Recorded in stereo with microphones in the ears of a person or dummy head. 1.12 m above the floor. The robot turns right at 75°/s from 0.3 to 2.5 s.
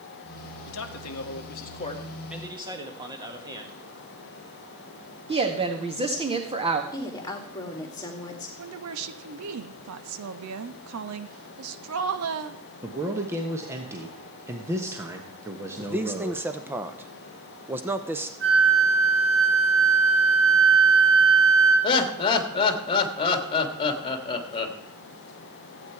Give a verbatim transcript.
He talked the thing over with Missus Court, and they decided upon it out of hand. He had been resisting it for hours. He had outgrown it somewhat. I wonder where she can be, thought Sylvia, calling, Estralla. The world again was empty, and this time there was no These road. Things set apart. Was not this...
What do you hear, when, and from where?
0.7 s a man speaking: 65° left, 1.6 m; by 3.8 s 155° right, 1.6 m
5.3 s a woman speaking: 35° right (ahead or behind), 1.8 m
6.9 s a woman speaking: 15° left (ahead or behind), 1.8 m
8.6 s a woman speaking: 85° right, 1.1 m
12.8 s a man speaking: 10° right (ahead or behind), 1.1 m
15.8 s a man speaking: 15° right (ahead or behind), 0.8 m
18.4 s a flute: 65° right (ahead or behind), 4.5 m
21.8 s laughter: 30° left (ahead or behind), 1.8 m